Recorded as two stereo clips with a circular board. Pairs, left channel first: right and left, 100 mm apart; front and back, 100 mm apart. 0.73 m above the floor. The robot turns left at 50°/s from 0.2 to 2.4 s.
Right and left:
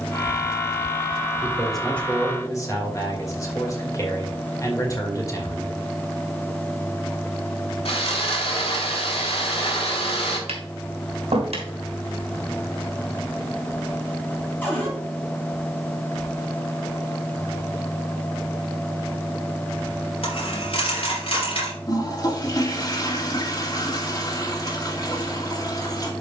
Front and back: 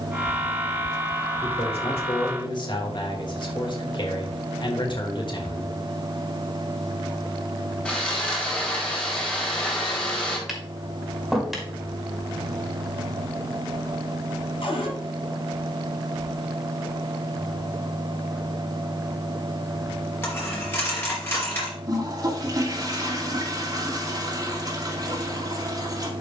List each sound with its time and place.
1.4 s a man speaking: 15° left, 2.5 m; by 5.7 s 35° right, 2.5 m
7.8 s sawing: 75° right, 3.5 m
10.5 s tapping: 95° left, 3 m
14.6 s a cupboard door: 20° right, 5 m
20.2 s a dropped coin: 65° right, 3.5 m
21.9 s a toilet flushing: 135° right, 2.5 m